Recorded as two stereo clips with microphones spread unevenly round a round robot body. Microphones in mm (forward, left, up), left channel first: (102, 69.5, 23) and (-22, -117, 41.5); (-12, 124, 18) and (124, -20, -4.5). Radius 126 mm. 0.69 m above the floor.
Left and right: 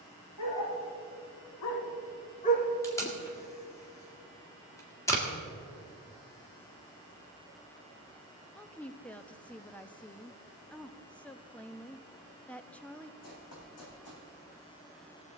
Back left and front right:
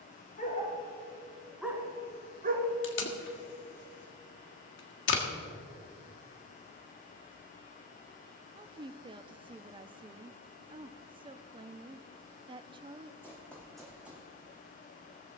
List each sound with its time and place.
0.4 s a dog barking: 85° left, 3 m; by 2.7 s 10° right, 2 m
2.8 s tape being pulled: 130° left, 1.7 m
8.6 s a woman speaking: 15° right, 0.6 m
13.2 s running footsteps: 55° left, 3.5 m; by 14.3 s 35° left, 3 m